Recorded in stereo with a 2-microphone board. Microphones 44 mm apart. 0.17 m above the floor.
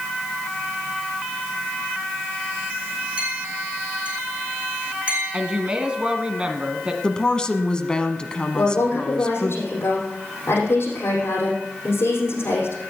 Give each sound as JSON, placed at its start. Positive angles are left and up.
{"t": 3.2, "sound": "a clink", "side_deg": -30, "distance_m": 7.0}
{"t": 5.3, "sound": "a woman speaking", "side_deg": -25, "distance_m": 1.5}
{"t": 7.0, "sound": "a woman speaking", "side_deg": 20, "distance_m": 1.0}
{"t": 8.6, "sound": "a woman speaking", "side_deg": 75, "distance_m": 5.0}